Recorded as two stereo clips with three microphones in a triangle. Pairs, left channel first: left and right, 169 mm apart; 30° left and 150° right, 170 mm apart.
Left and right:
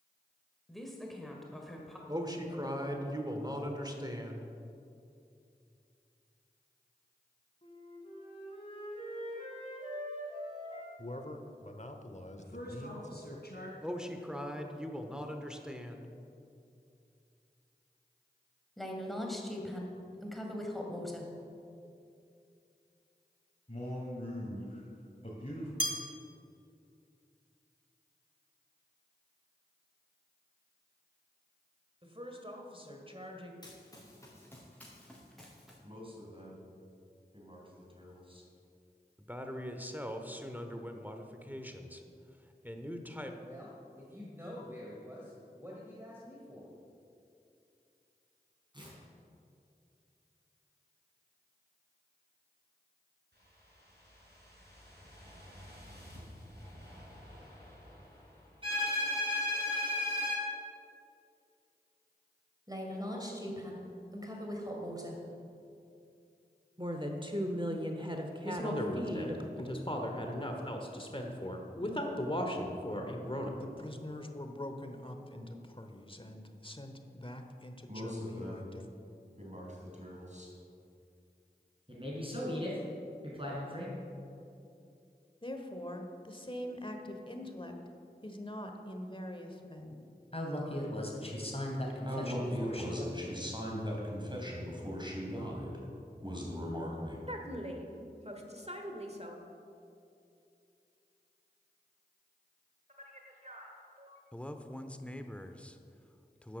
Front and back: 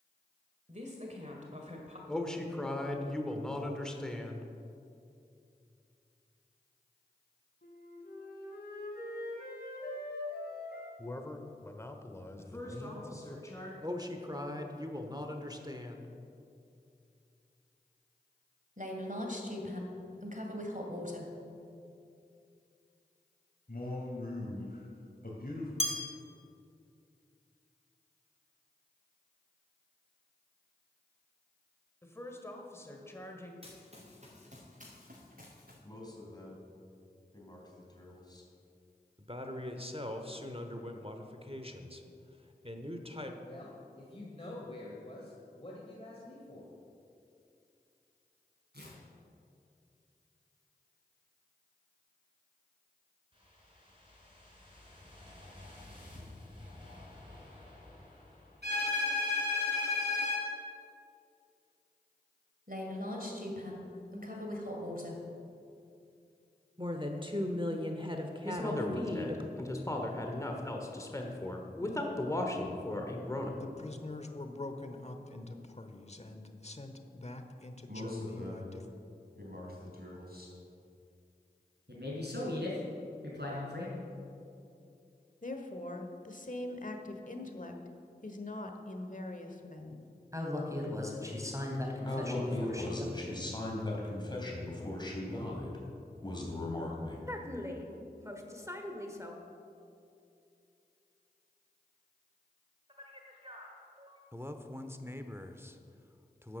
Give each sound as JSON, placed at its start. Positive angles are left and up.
{"t": 0.7, "sound": "a woman speaking", "azimuth_deg": 180, "distance_m": 1.7}
{"t": 2.1, "sound": "a man speaking", "azimuth_deg": -50, "distance_m": 1.4}
{"t": 7.6, "sound": "a flute", "azimuth_deg": 35, "distance_m": 3.0}
{"t": 11.0, "sound": "a man speaking", "azimuth_deg": 95, "distance_m": 1.0}
{"t": 12.4, "sound": "a woman speaking", "azimuth_deg": 100, "distance_m": 3.5}
{"t": 13.8, "sound": "a man speaking", "azimuth_deg": -170, "distance_m": 1.0}
{"t": 18.8, "sound": "a woman speaking", "azimuth_deg": 180, "distance_m": 2.0}
{"t": 23.7, "sound": "a man speaking", "azimuth_deg": 45, "distance_m": 2.5}
{"t": 25.8, "sound": "a bell", "azimuth_deg": 75, "distance_m": 2.0}
{"t": 32.0, "sound": "a woman speaking", "azimuth_deg": -40, "distance_m": 1.9}
{"t": 33.6, "sound": "running footsteps", "azimuth_deg": 155, "distance_m": 4.0}
{"t": 35.8, "sound": "a man speaking", "azimuth_deg": -35, "distance_m": 3.0}
{"t": 39.2, "sound": "a man speaking", "azimuth_deg": -165, "distance_m": 1.0}
{"t": 43.4, "sound": "a man speaking", "azimuth_deg": -15, "distance_m": 1.9}
{"t": 48.7, "sound": "tearing paper", "azimuth_deg": -155, "distance_m": 4.0}
{"t": 53.3, "sound": "a whoosh", "azimuth_deg": -90, "distance_m": 4.5}
{"t": 58.6, "sound": "a violin", "azimuth_deg": -150, "distance_m": 5.0}
{"t": 62.7, "sound": "a woman speaking", "azimuth_deg": -155, "distance_m": 2.5}
{"t": 66.8, "sound": "a woman speaking", "azimuth_deg": -120, "distance_m": 1.0}
{"t": 68.5, "sound": "a woman speaking", "azimuth_deg": 80, "distance_m": 1.3}
{"t": 73.6, "sound": "a man speaking", "azimuth_deg": 50, "distance_m": 1.0}
{"t": 77.9, "sound": "a man speaking", "azimuth_deg": -135, "distance_m": 3.5}
{"t": 81.9, "sound": "a man speaking", "azimuth_deg": -150, "distance_m": 4.0}
{"t": 85.4, "sound": "a woman speaking", "azimuth_deg": 40, "distance_m": 1.2}
{"t": 90.3, "sound": "a man speaking", "azimuth_deg": 140, "distance_m": 2.5}
{"t": 92.0, "sound": "a man speaking", "azimuth_deg": -30, "distance_m": 3.0}
{"t": 97.3, "sound": "a woman speaking", "azimuth_deg": -85, "distance_m": 1.5}
{"t": 102.9, "sound": "a man speaking", "azimuth_deg": -105, "distance_m": 1.3}
{"t": 104.3, "sound": "a man speaking", "azimuth_deg": 160, "distance_m": 0.7}